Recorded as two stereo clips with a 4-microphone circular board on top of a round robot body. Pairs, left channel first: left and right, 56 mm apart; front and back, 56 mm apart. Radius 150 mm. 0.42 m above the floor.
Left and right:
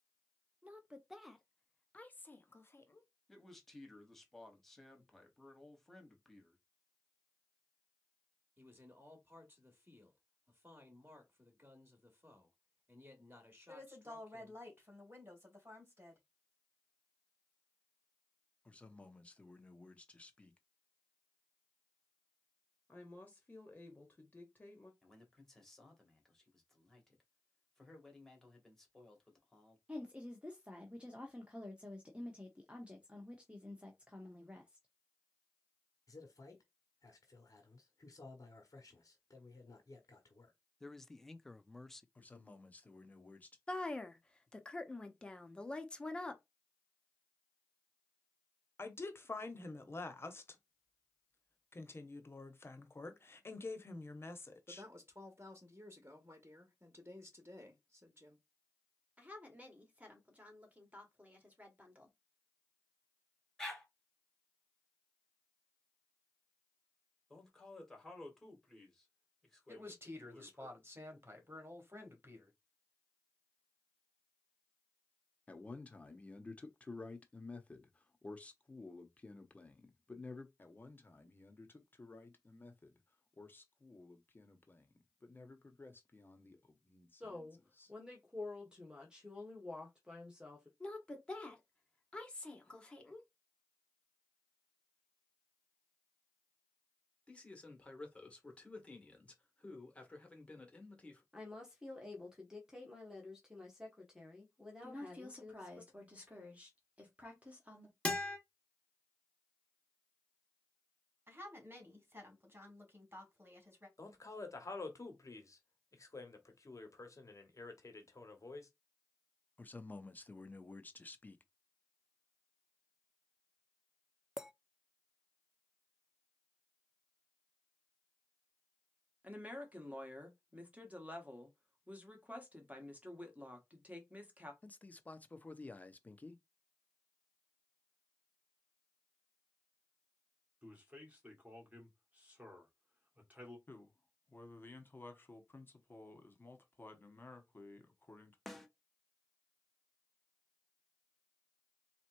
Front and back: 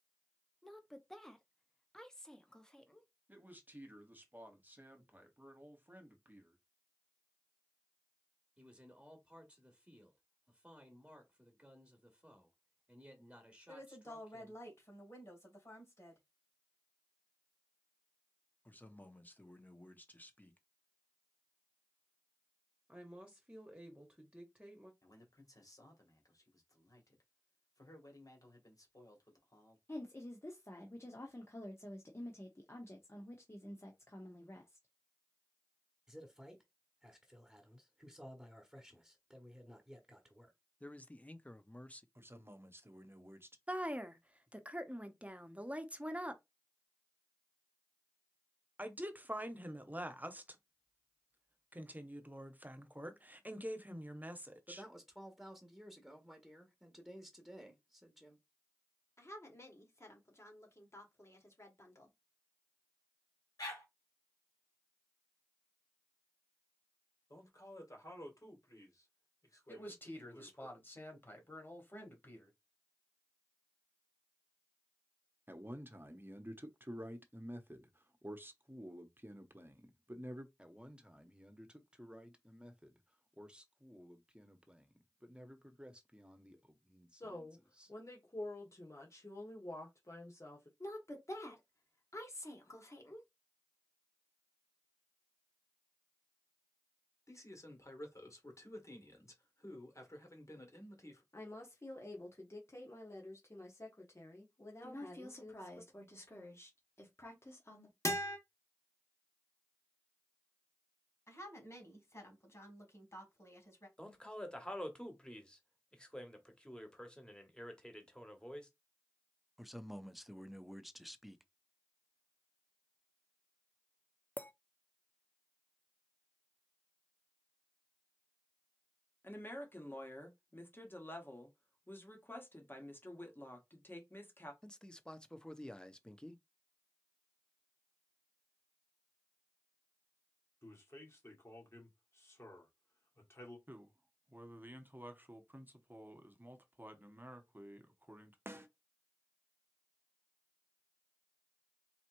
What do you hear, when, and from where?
0.6 s a woman speaking: 80° right, 1.0 m; by 3.1 s 75° left, 1.3 m
3.3 s a man speaking: 170° left, 1.5 m
8.6 s a man speaking: 120° right, 1.5 m
13.7 s a woman speaking: 35° right, 2.5 m
18.6 s a man speaking: 35° left, 1.2 m
22.9 s a woman speaking: 120° left, 1.5 m
25.0 s a man speaking: 5° left, 2.5 m
29.9 s a woman speaking: 25° right, 1.1 m
36.1 s a man speaking: 105° left, 1.7 m
40.8 s a man speaking: 15° left, 0.7 m
42.1 s a man speaking: 145° left, 1.0 m
43.7 s a woman speaking: 145° left, 1.0 m
48.8 s a woman speaking: 125° left, 1.1 m
54.7 s a woman speaking: 90° right, 1.4 m
59.2 s a woman speaking: 25° right, 2 m
63.6 s a dog barking: 5° left, 3 m
67.3 s a man speaking: 5° left, 2.5 m
69.7 s a man speaking: 45° right, 2 m
75.5 s a man speaking: 145° left, 0.9 m
80.6 s a man speaking: 115° left, 1.2 m
87.2 s a woman speaking: 15° right, 1.5 m
90.8 s a woman speaking: 20° left, 2.0 m
97.3 s a man speaking: 20° left, 2 m
101.3 s a woman speaking: 10° right, 1.6 m
104.8 s a woman speaking: 25° right, 2.0 m
108.0 s a guitar: 20° left, 1.7 m
111.3 s a woman speaking: 35° right, 3 m
114.0 s a man speaking: 75° left, 1.6 m
119.6 s a man speaking: 95° left, 0.7 m
124.4 s a clink: 20° right, 0.6 m
129.2 s a woman speaking: 35° right, 1.6 m
134.6 s a man speaking: 60° left, 0.8 m
140.6 s a man speaking: 30° right, 2.5 m
143.7 s a man speaking: 135° left, 1.3 m
148.5 s a snare drum: 175° left, 1.1 m